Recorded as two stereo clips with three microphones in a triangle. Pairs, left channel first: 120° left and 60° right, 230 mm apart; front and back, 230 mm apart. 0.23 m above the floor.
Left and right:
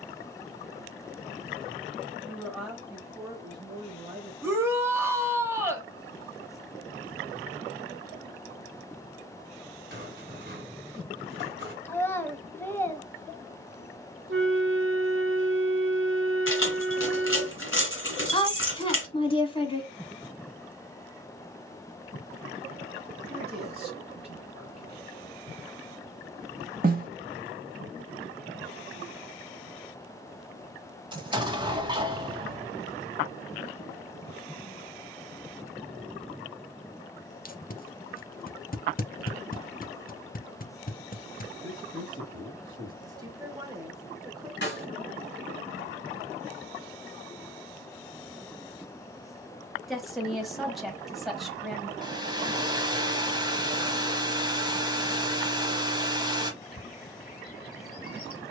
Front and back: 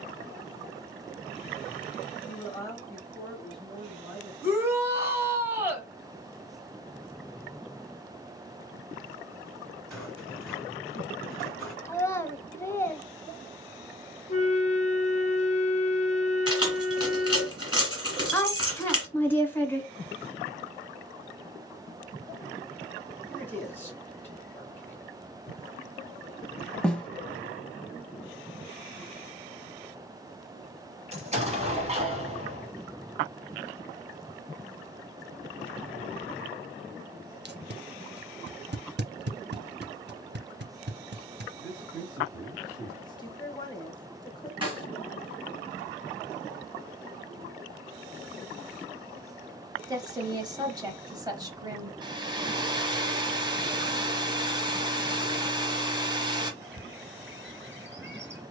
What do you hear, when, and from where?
2.2 s a woman speaking: 35° left, 1.1 m; by 4.3 s 105° right, 1.2 m
4.4 s a shout: 120° right, 1.0 m
9.9 s a rattle: 85° right, 1.7 m
11.8 s a child speaking: 60° left, 0.5 m
14.3 s a flute: 50° right, 0.6 m
16.5 s keys jangling: 110° left, 1.4 m
18.3 s a woman speaking: 75° left, 1.1 m
23.3 s a man speaking: 70° right, 1.2 m
26.8 s a snare drum: 85° right, 0.8 m
31.1 s an explosion: 125° right, 0.9 m
37.5 s tape being pulled: 160° left, 0.5 m
41.6 s a man speaking: 120° right, 1.5 m
43.0 s a woman speaking: 25° right, 0.9 m
44.6 s a snare drum: 115° left, 2 m
49.9 s a woman speaking: 150° right, 0.9 m
52.0 s a hair dryer: 120° right, 0.7 m
56.6 s a bird: 165° left, 2 m